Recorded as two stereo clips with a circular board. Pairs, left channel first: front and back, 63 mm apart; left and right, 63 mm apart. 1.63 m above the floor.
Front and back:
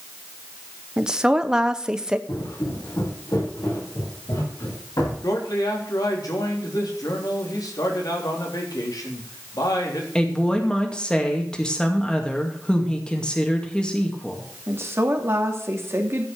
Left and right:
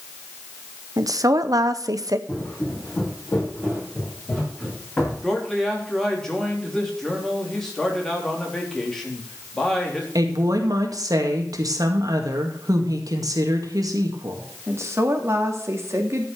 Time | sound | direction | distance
1.0 | a woman speaking | 105° right | 0.8 m
2.3 | footsteps | 20° left | 7 m
5.2 | a man speaking | 5° left | 3.5 m
10.2 | a woman speaking | 75° right | 2 m
14.7 | a woman speaking | 135° right | 2.5 m